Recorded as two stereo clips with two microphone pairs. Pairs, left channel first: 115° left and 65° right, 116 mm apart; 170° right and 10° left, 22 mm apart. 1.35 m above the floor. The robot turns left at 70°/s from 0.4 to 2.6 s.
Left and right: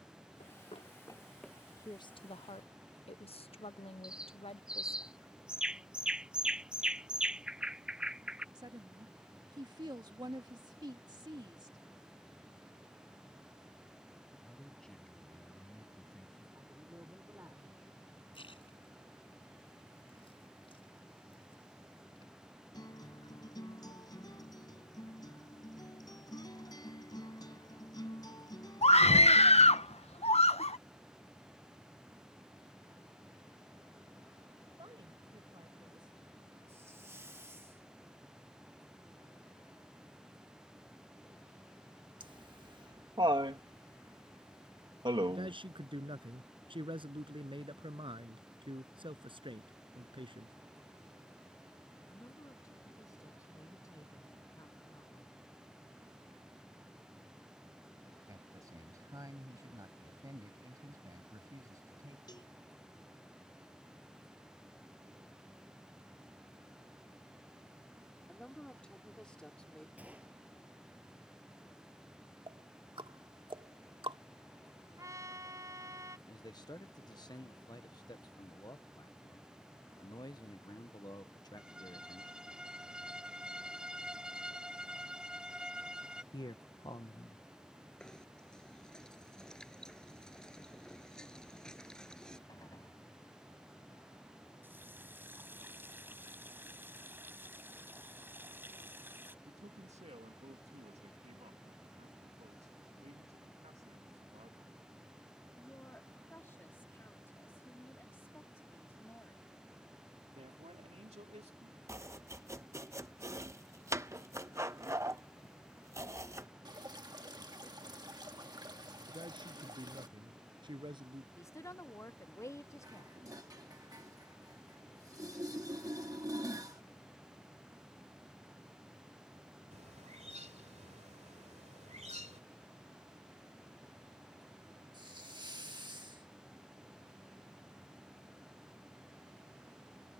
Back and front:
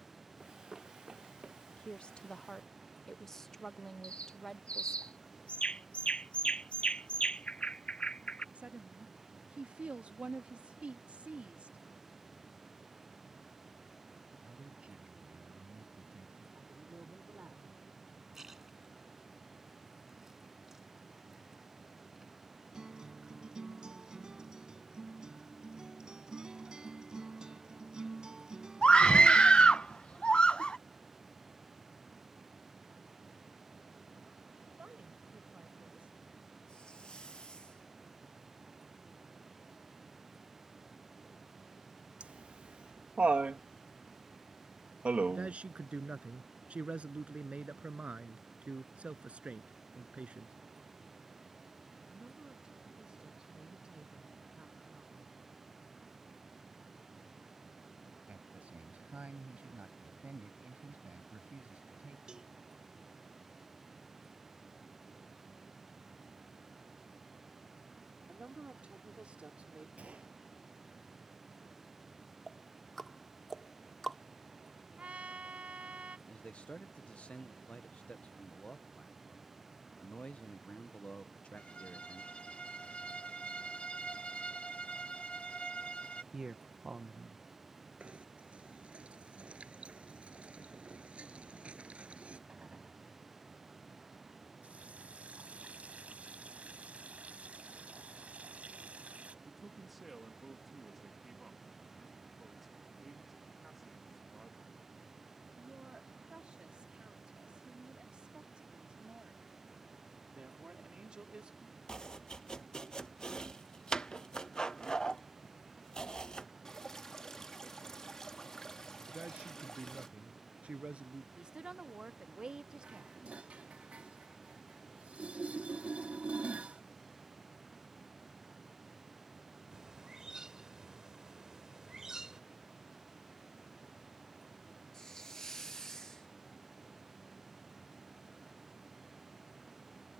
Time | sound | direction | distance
0.4 | running footsteps | 110° left | ?
1.8 | a woman speaking | 175° left | ?
4.0 | a bird | 145° right | ?
8.6 | a woman speaking | 10° right | ?
14.4 | a man speaking | 35° left | ?
16.5 | a man speaking | 5° left | ?
18.3 | a splash | 80° left | ?
22.7 | a guitar | 60° left | ?
28.8 | a scream | 145° left | ?
34.8 | a woman speaking | 15° right | ?
36.7 | a hiss | 130° right | ?
42.2 | laughter | 15° right | ?
45.3 | a man speaking | 20° right | ?
52.1 | a woman speaking | 55° left | ?
58.3 | a man speaking | straight ahead | ?
62.3 | a cowbell | 65° left | ?
68.3 | a woman speaking | 35° left | ?
70.0 | a gunshot | 15° left | ?
72.5 | ticking | 100° right | ?
75.0 | a trumpet | straight ahead | ?
76.3 | a man speaking | 170° left | ?
81.6 | a violin | 145° right | ?
86.3 | a man speaking | 70° left | ?
88.0 | knocking | 35° left | ?
92.5 | a gunshot | 60° left | ?
94.6 | a running tap | 10° left | ?
99.5 | a man speaking | 80° right | ?
105.5 | a woman speaking | 45° left | ?
110.3 | a man speaking | 40° right | ?
111.9 | chopping | 125° right | ?
116.7 | dripping | 115° right | ?
119.1 | a man speaking | 15° right | ?
121.4 | a woman speaking | 55° left | ?
122.8 | dishes clattering | 5° right | ?
129.7 | a bird | 60° right | ?
134.9 | a hiss | 110° right | ?